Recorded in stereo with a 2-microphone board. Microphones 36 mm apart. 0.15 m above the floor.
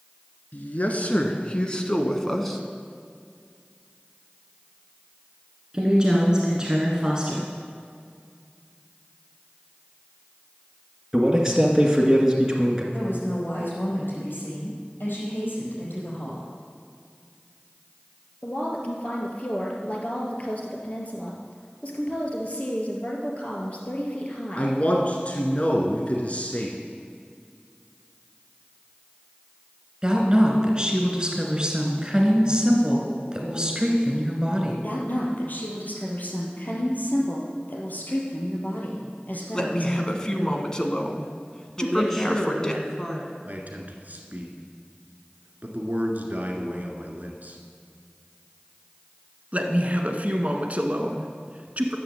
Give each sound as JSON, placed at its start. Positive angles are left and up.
{"t": 0.5, "sound": "a man speaking", "side_deg": 50, "distance_m": 1.6}
{"t": 5.7, "sound": "a woman speaking", "side_deg": -20, "distance_m": 1.7}
{"t": 11.1, "sound": "a man speaking", "side_deg": -10, "distance_m": 1.7}
{"t": 12.9, "sound": "a woman speaking", "side_deg": 75, "distance_m": 5.0}
{"t": 18.4, "sound": "a woman speaking", "side_deg": 40, "distance_m": 2.5}
{"t": 24.6, "sound": "a man speaking", "side_deg": 40, "distance_m": 1.6}
{"t": 30.0, "sound": "a woman speaking", "side_deg": -20, "distance_m": 2.5}
{"t": 34.8, "sound": "a woman speaking", "side_deg": 50, "distance_m": 3.5}
{"t": 39.5, "sound": "a man speaking", "side_deg": 20, "distance_m": 1.2}
{"t": 41.8, "sound": "a woman speaking", "side_deg": 10, "distance_m": 1.6}
{"t": 43.5, "sound": "a man speaking", "side_deg": -50, "distance_m": 1.8}
{"t": 49.5, "sound": "a man speaking", "side_deg": -45, "distance_m": 1.3}